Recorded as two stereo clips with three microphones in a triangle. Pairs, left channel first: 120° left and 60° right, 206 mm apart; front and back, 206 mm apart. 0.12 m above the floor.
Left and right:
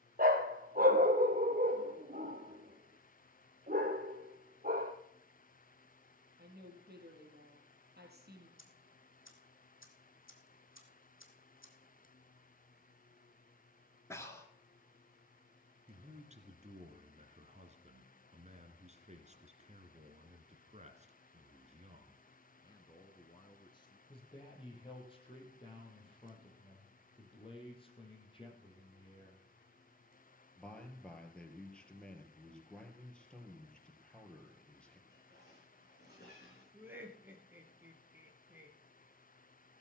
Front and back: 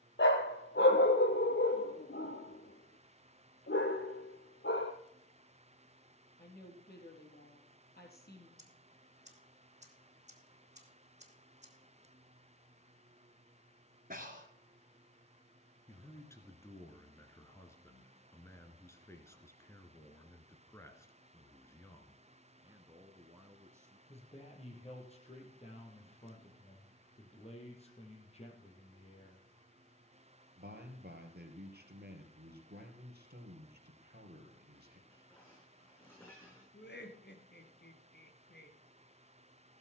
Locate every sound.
0.2 s a dog barking: 20° right, 1.2 m
6.4 s a woman speaking: 30° right, 4 m
8.6 s ticking: 125° left, 2.5 m
14.1 s breathing: 170° right, 1.7 m
15.9 s a man speaking: 65° right, 1.7 m
22.6 s a man speaking: 125° left, 1.2 m
24.1 s a man speaking: 60° left, 3.5 m
30.6 s a man speaking: 155° right, 2.5 m
35.1 s dishes clattering: 80° left, 7 m
36.7 s laughter: 20° left, 2 m